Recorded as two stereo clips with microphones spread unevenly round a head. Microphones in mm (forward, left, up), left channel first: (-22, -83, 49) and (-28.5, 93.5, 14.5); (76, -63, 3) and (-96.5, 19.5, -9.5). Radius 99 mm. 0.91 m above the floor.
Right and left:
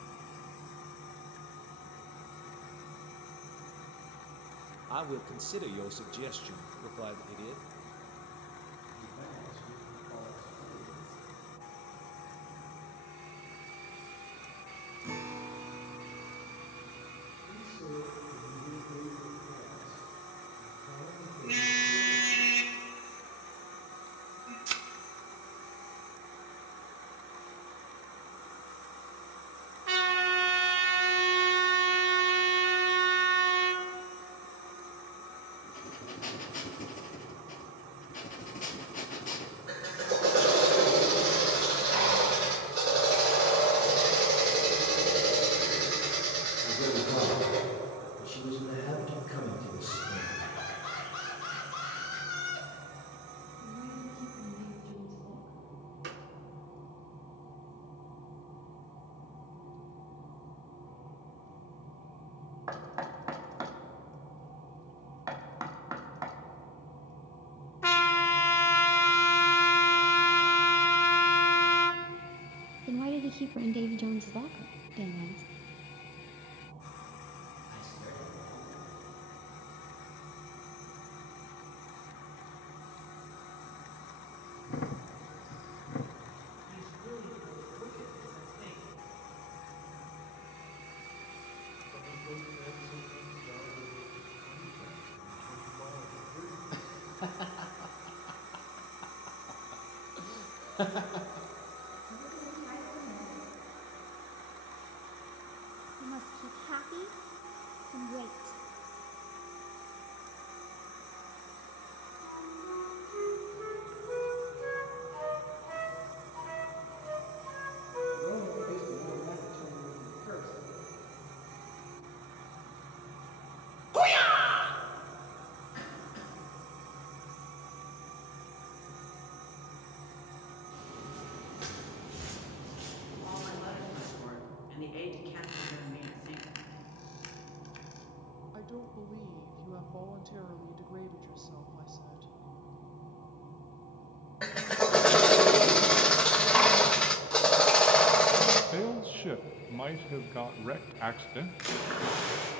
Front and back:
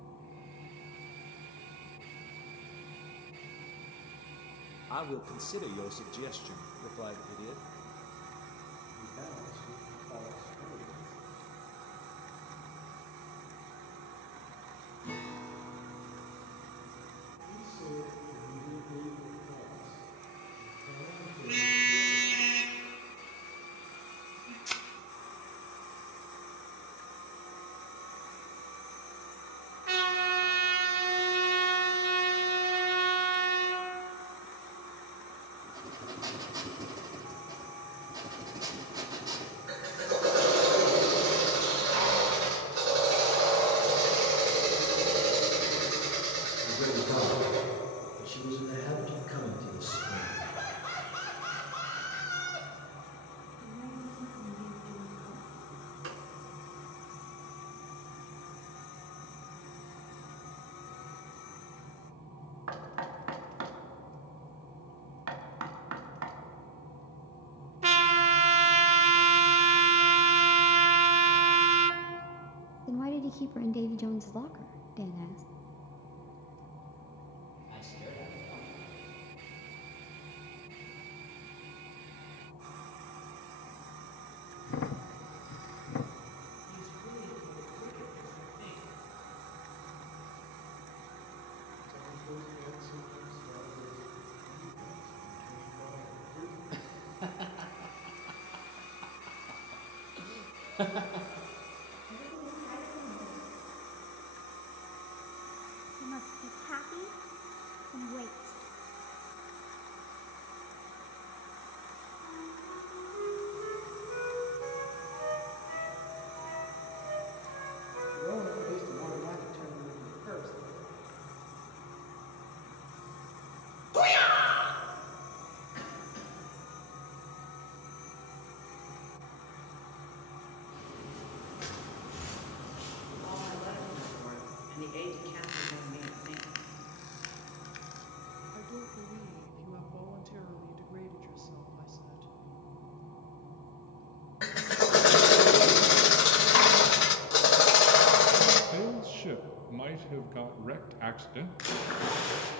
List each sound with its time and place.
4.9 s a man speaking: 45° left, 0.6 m
9.0 s a man speaking: 110° right, 2.5 m
15.0 s a guitar: 55° left, 0.7 m
17.5 s a man speaking: 50° right, 3 m
21.4 s a car horn: 125° left, 5 m
24.7 s a thud: 60° left, 0.8 m
29.9 s a trumpet: 110° left, 1.8 m
35.6 s breathing: 135° right, 1.9 m
39.7 s a drill: 115° left, 6.5 m
46.6 s a man speaking: 40° right, 4 m
49.8 s laughter: 100° right, 4.5 m
53.6 s a woman speaking: 45° left, 6 m
56.0 s a gunshot: 120° left, 1.1 m
62.7 s knocking: 165° left, 1.5 m
67.8 s a trumpet: 155° right, 0.8 m
72.9 s a woman speaking: 50° left, 0.5 m
77.7 s a man speaking: 80° right, 6.5 m
84.7 s a crack: 55° right, 0.6 m
86.7 s a woman speaking: straight ahead, 5 m
91.9 s a man speaking: 170° right, 3.5 m
96.7 s laughter: 155° right, 1.2 m
102.1 s a woman speaking: 70° right, 6 m
106.0 s a woman speaking: 55° left, 0.6 m
112.2 s a flute: 175° left, 3.5 m
118.1 s a man speaking: 120° right, 6 m
123.9 s a shout: 15° left, 1.6 m
125.7 s a cough: 60° right, 6.5 m
130.7 s footsteps: 20° left, 5 m; by 134.1 s 40° left, 8 m
133.1 s a woman speaking: 70° right, 3 m
135.4 s a squeak: 30° right, 0.8 m
138.5 s a woman speaking: 135° left, 0.8 m
144.4 s a drill: 5° left, 0.7 m
148.7 s a man speaking: 160° left, 0.8 m
151.6 s a splash: straight ahead, 4.5 m